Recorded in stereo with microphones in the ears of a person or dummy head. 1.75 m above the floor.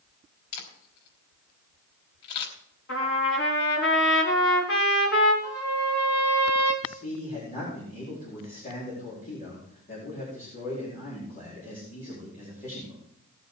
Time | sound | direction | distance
0.5 | a camera shutter | 60° left (ahead or behind) | 3.5 m
2.9 | a trumpet | 70° left (ahead or behind) | 3.5 m
5.4 | a trumpet | 10° left (ahead or behind) | 6.5 m
6.8 | a man speaking | 40° left (ahead or behind) | 5 m